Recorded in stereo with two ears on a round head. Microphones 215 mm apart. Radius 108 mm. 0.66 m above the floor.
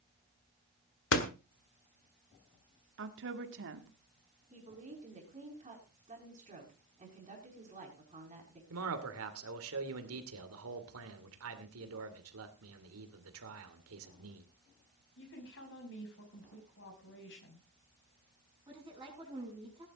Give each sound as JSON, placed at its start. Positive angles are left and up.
{"t": 1.1, "sound": "a door slam", "side_deg": 55, "distance_m": 1.8}
{"t": 3.0, "sound": "a woman speaking", "side_deg": -55, "distance_m": 1.9}
{"t": 4.5, "sound": "a woman speaking", "side_deg": -30, "distance_m": 5.0}
{"t": 8.7, "sound": "a man speaking", "side_deg": -60, "distance_m": 2.5}
{"t": 15.2, "sound": "a woman speaking", "side_deg": 50, "distance_m": 5.5}
{"t": 18.7, "sound": "a woman speaking", "side_deg": -15, "distance_m": 5.5}